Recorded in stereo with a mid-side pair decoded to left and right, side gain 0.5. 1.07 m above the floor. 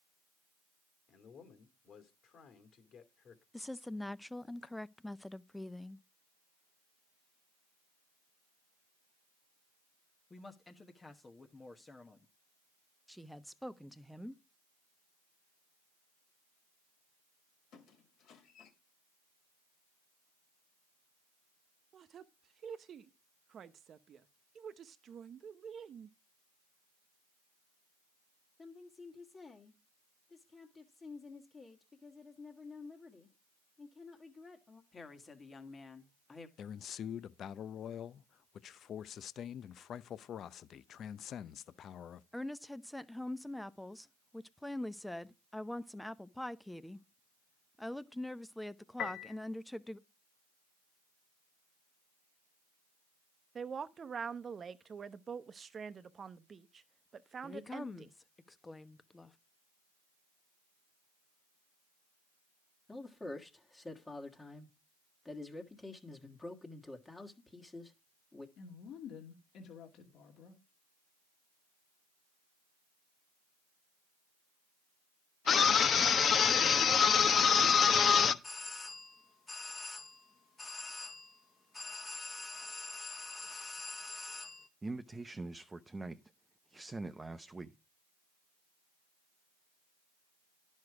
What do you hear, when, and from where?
1.1 s a man speaking: 55° left, 2.5 m
3.5 s a woman speaking: 10° left, 0.5 m
10.3 s a man speaking: 25° left, 1.2 m
13.1 s a woman speaking: straight ahead, 1.0 m
17.7 s a squeak: 70° left, 2.5 m
21.9 s a woman speaking: 50° right, 1.0 m
28.6 s a woman speaking: 30° left, 1.8 m
34.9 s a woman speaking: 30° left, 1.9 m
36.6 s a man speaking: 55° left, 0.6 m
42.3 s a woman speaking: 5° left, 0.8 m
49.0 s a piano: 65° left, 1.4 m
53.5 s a woman speaking: 35° right, 0.9 m
57.4 s a woman speaking: 20° left, 1.1 m
62.9 s a man speaking: 20° left, 1.7 m
68.6 s a woman speaking: 65° left, 2.5 m
75.5 s a scream: 45° left, 1.3 m
78.4 s a doorbell: 25° left, 1.6 m
84.8 s a man speaking: 20° right, 0.7 m